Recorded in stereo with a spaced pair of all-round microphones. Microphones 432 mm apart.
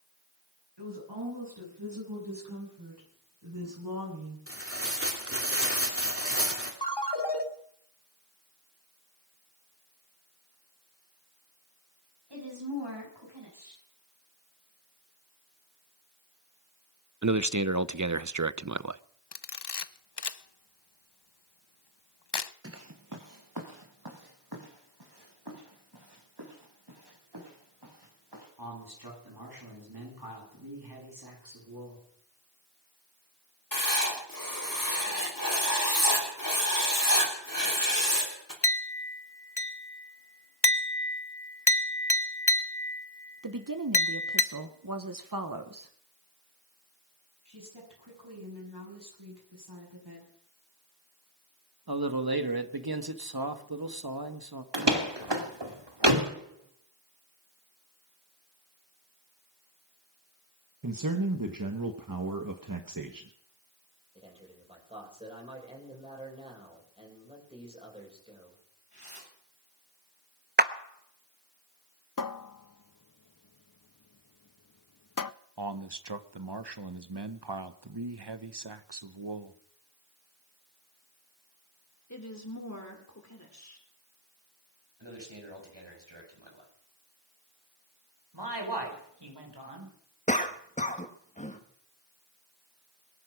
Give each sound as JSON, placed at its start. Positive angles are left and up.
{"t": 0.8, "sound": "a woman speaking", "side_deg": -80, "distance_m": 10.0}
{"t": 4.5, "sound": "tearing paper", "side_deg": -30, "distance_m": 2.5}
{"t": 6.8, "sound": "a ringtone", "side_deg": 70, "distance_m": 1.8}
{"t": 12.3, "sound": "a woman speaking", "side_deg": -85, "distance_m": 8.5}
{"t": 17.2, "sound": "a man speaking", "side_deg": -45, "distance_m": 0.6}
{"t": 19.3, "sound": "a camera shutter", "side_deg": 70, "distance_m": 0.7}
{"t": 22.6, "sound": "footsteps", "side_deg": -30, "distance_m": 1.4}
{"t": 28.6, "sound": "a man speaking", "side_deg": -65, "distance_m": 9.5}
{"t": 33.7, "sound": "writing", "side_deg": 50, "distance_m": 3.5}
{"t": 38.6, "sound": "a clink", "side_deg": 70, "distance_m": 1.0}
{"t": 43.4, "sound": "a woman speaking", "side_deg": -50, "distance_m": 1.2}
{"t": 47.5, "sound": "a woman speaking", "side_deg": -70, "distance_m": 10.0}
{"t": 51.9, "sound": "a man speaking", "side_deg": -60, "distance_m": 1.5}
{"t": 54.7, "sound": "a door slam", "side_deg": -85, "distance_m": 2.5}
{"t": 60.8, "sound": "a man speaking", "side_deg": -50, "distance_m": 1.2}
{"t": 64.2, "sound": "a man speaking", "side_deg": -15, "distance_m": 6.0}
{"t": 68.9, "sound": "a whoosh", "side_deg": -70, "distance_m": 8.0}
{"t": 70.6, "sound": "a clap", "side_deg": -25, "distance_m": 0.9}
{"t": 72.2, "sound": "a cupboard door", "side_deg": 50, "distance_m": 0.6}
{"t": 75.6, "sound": "a man speaking", "side_deg": -70, "distance_m": 1.2}
{"t": 82.1, "sound": "a woman speaking", "side_deg": 40, "distance_m": 3.5}
{"t": 85.0, "sound": "a man speaking", "side_deg": -85, "distance_m": 6.5}
{"t": 88.3, "sound": "a man speaking", "side_deg": -75, "distance_m": 5.0}
{"t": 90.3, "sound": "a cough", "side_deg": 20, "distance_m": 2.0}